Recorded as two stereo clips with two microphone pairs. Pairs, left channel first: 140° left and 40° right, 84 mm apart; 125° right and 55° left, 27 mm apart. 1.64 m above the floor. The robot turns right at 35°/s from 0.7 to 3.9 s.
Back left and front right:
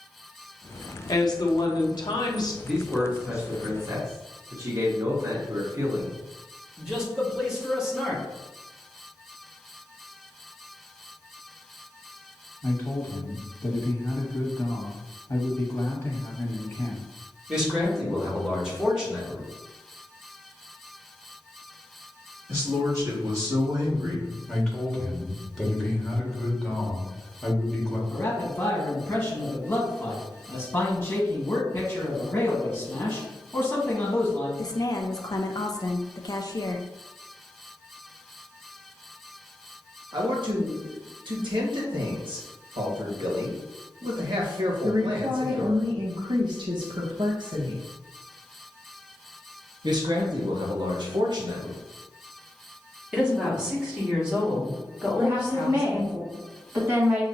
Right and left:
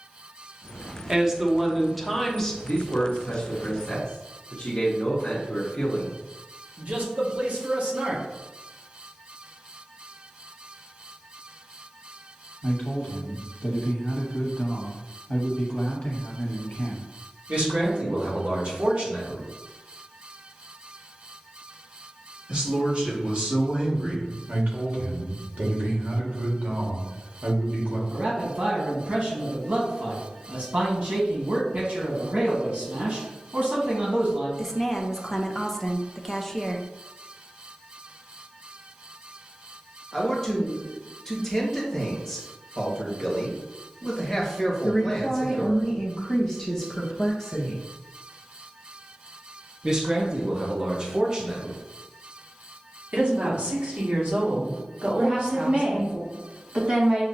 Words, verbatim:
As the London Times... These words touched the princess, but she gave no vent to her feeling. Just the place for a snark. I told him that if he had a good dog, I would be glad to have him in camp. Miss Grantley will have a large fortune, I believe. His lordship was so angry, I told him that if he had a good dog, I would be glad. A rapid-fire impression of a blood fight, a spine-shaking word picture of a railway smash, or something on those lines. This man was Clement Austin, the cashier. I want to, to tend to things, faltered Billy, with a half-fearful glance. The reply only increased his perplexity. Miss Grantley will have a large fortune, I believe. It is about sixty years old. But perhaps it may. But then my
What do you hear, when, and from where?
1.1 s a woman speaking: 115° left, 0.8 m; by 2.5 s 165° left, 0.8 m
2.6 s a man speaking: 135° right, 1.2 m; by 6.2 s 90° right, 1.2 m
6.8 s a man speaking: 45° left, 1.3 m
12.6 s a man speaking: 160° right, 1.0 m
17.5 s a man speaking: 45° left, 2 m
22.5 s a man speaking: 10° left, 2 m
24.5 s a man speaking: 55° left, 1.7 m
28.1 s a man speaking: 75° left, 1.5 m
34.6 s a woman speaking: 150° left, 0.6 m
40.1 s a man speaking: 50° right, 1.4 m
44.8 s a woman speaking: 55° right, 0.8 m
49.8 s a man speaking: 5° right, 0.9 m
53.1 s a woman speaking: 40° left, 1.8 m
55.2 s a woman speaking: 20° left, 1.8 m